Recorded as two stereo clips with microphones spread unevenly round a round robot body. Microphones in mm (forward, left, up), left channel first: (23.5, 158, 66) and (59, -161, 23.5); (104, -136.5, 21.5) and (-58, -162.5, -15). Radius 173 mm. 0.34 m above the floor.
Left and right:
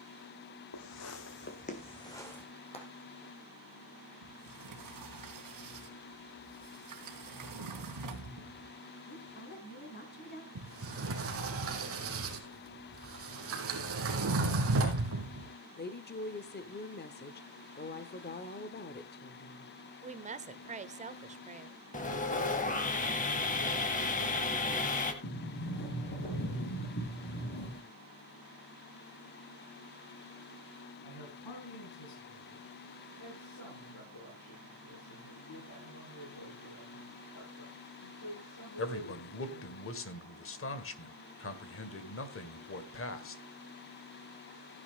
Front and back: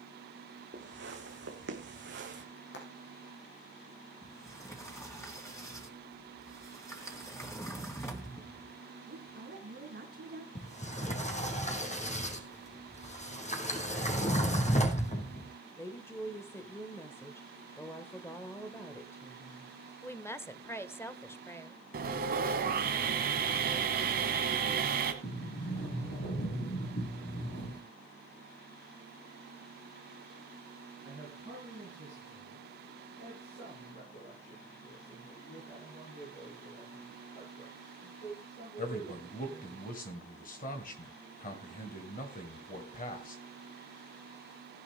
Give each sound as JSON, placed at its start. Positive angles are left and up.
{"t": 0.7, "sound": "footsteps", "azimuth_deg": 130, "distance_m": 1.4}
{"t": 2.6, "sound": "frying", "azimuth_deg": 25, "distance_m": 4.5}
{"t": 4.2, "sound": "a sliding door", "azimuth_deg": -65, "distance_m": 3.5}
{"t": 9.1, "sound": "a woman speaking", "azimuth_deg": 160, "distance_m": 3.5}
{"t": 10.6, "sound": "a sliding door", "azimuth_deg": -35, "distance_m": 3.5}
{"t": 15.8, "sound": "a woman speaking", "azimuth_deg": 95, "distance_m": 0.9}
{"t": 20.0, "sound": "a woman speaking", "azimuth_deg": -75, "distance_m": 1.1}
{"t": 21.9, "sound": "sawing", "azimuth_deg": 165, "distance_m": 1.4}
{"t": 25.2, "sound": "a sliding door", "azimuth_deg": 45, "distance_m": 6.5}
{"t": 31.0, "sound": "a man speaking", "azimuth_deg": 105, "distance_m": 4.5}
{"t": 33.2, "sound": "a man speaking", "azimuth_deg": 70, "distance_m": 8.5}
{"t": 38.8, "sound": "a man speaking", "azimuth_deg": 55, "distance_m": 1.9}